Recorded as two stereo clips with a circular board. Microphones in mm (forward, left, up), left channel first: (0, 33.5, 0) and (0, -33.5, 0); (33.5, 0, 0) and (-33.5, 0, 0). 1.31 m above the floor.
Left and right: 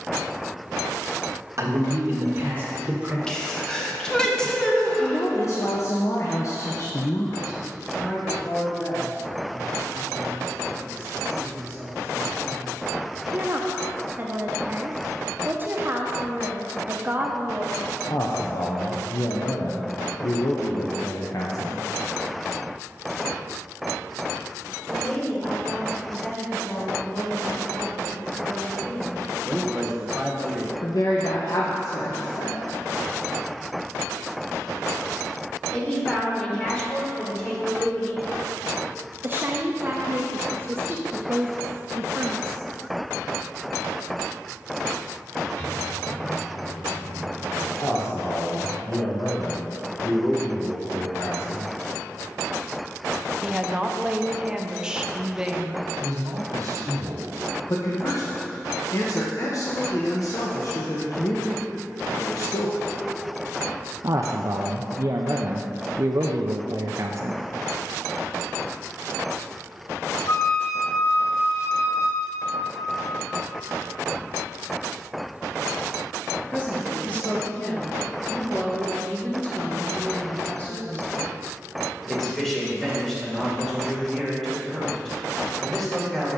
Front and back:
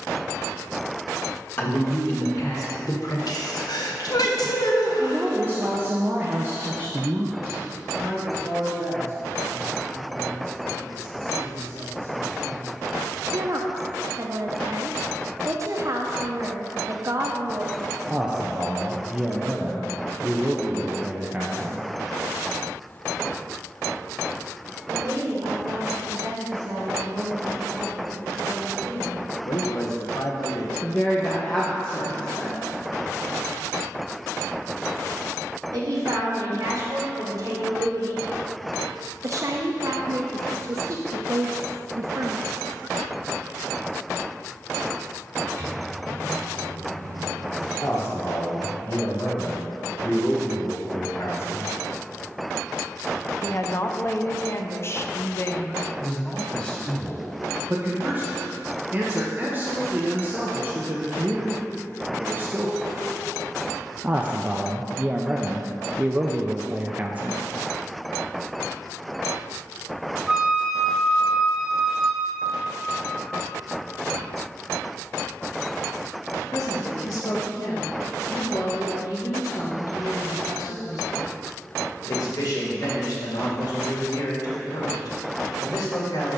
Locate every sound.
1.6 s a man speaking: 50° right, 1.6 m; by 3.2 s 20° right, 1.8 m
3.3 s a sneeze: 10° left, 1.3 m
5.0 s a woman speaking: 125° left, 0.7 m
8.0 s a man speaking: 140° left, 1.9 m
13.3 s a woman speaking: 145° right, 0.8 m
18.1 s a man speaking: 105° left, 0.7 m
24.9 s a woman speaking: 150° left, 2.5 m
29.4 s a man speaking: 10° right, 1.2 m
30.8 s a woman speaking: 75° left, 0.8 m
35.7 s a man speaking: 155° left, 1.8 m
39.2 s a woman speaking: 145° right, 0.6 m
45.6 s a microwave: 130° left, 2.5 m
47.8 s a man speaking: 45° left, 1.9 m
53.4 s a woman speaking: 20° right, 0.6 m
56.0 s a man speaking: 75° right, 1.9 m
57.7 s a man speaking: 120° left, 0.9 m
64.0 s a man speaking: 115° right, 0.5 m
70.3 s a flute: 100° left, 1.1 m
76.5 s a woman speaking: 20° left, 2 m
82.1 s a man speaking: 5° left, 2.5 m